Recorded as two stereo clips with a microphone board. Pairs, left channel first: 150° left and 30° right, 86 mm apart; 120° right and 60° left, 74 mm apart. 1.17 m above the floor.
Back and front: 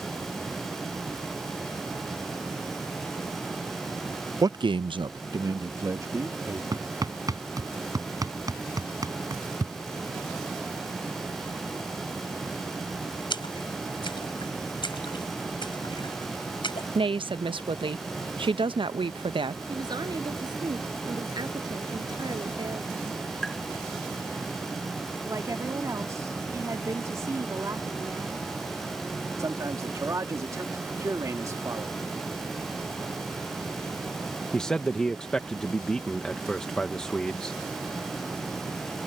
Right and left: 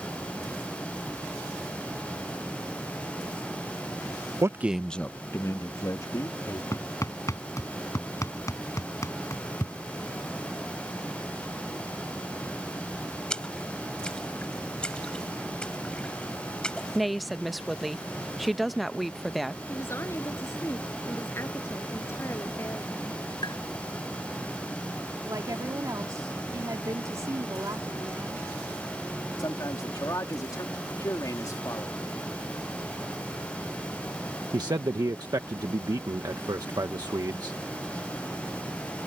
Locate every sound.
4.4 s a man speaking: 15° left; by 6.6 s 90° right
6.7 s hammering: 75° right
13.3 s a splash: 160° left
16.9 s a woman speaking: 30° right
19.7 s a woman speaking: 65° right
23.4 s tapping: 125° right
25.3 s a woman speaking: 20° left
29.4 s a man speaking: 80° right
34.5 s a man speaking: 70° left